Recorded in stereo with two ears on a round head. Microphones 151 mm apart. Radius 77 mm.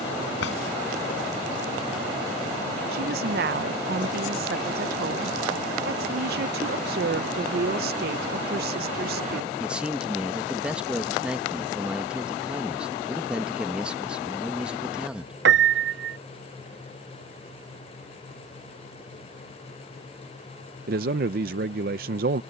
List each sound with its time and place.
0.4 s a drawer: 85° left
2.9 s a woman speaking: 55° right (ahead or behind)
9.6 s a man speaking: 5° right (ahead or behind)
15.4 s a piano: 75° right (ahead or behind)
20.9 s a man speaking: 55° right (ahead or behind)